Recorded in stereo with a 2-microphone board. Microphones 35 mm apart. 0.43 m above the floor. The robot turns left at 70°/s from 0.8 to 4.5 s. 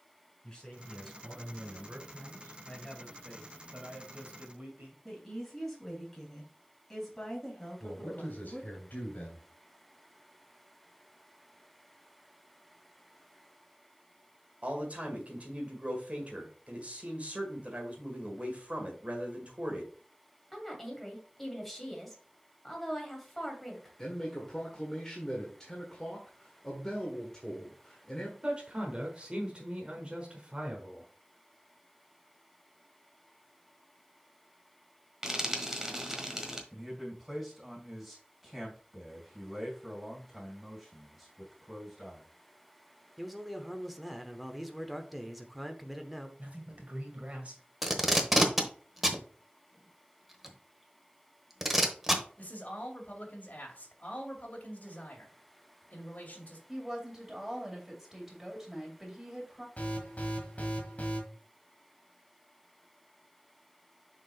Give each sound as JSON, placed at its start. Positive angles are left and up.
{"t": 0.4, "sound": "a man speaking", "azimuth_deg": 25, "distance_m": 4.0}
{"t": 2.6, "sound": "a man speaking", "azimuth_deg": 30, "distance_m": 2.0}
{"t": 5.0, "sound": "a woman speaking", "side_deg": 10, "distance_m": 3.0}
{"t": 7.8, "sound": "a man speaking", "side_deg": 55, "distance_m": 2.5}
{"t": 14.6, "sound": "a man speaking", "side_deg": -40, "distance_m": 1.9}
{"t": 20.5, "sound": "a woman speaking", "side_deg": 5, "distance_m": 2.0}
{"t": 24.0, "sound": "a man speaking", "side_deg": 15, "distance_m": 1.5}
{"t": 28.4, "sound": "a man speaking", "side_deg": -30, "distance_m": 1.3}
{"t": 35.2, "sound": "frying", "side_deg": -15, "distance_m": 1.3}
{"t": 36.7, "sound": "a man speaking", "side_deg": 5, "distance_m": 2.0}
{"t": 43.2, "sound": "a man speaking", "side_deg": 0, "distance_m": 0.8}
{"t": 46.4, "sound": "a man speaking", "side_deg": -40, "distance_m": 2.0}
{"t": 47.8, "sound": "tape being pulled", "side_deg": -5, "distance_m": 1.0}
{"t": 52.4, "sound": "a man speaking", "side_deg": 50, "distance_m": 2.0}
{"t": 56.7, "sound": "a woman speaking", "side_deg": -15, "distance_m": 2.5}
{"t": 59.8, "sound": "an alarm", "side_deg": 45, "distance_m": 1.8}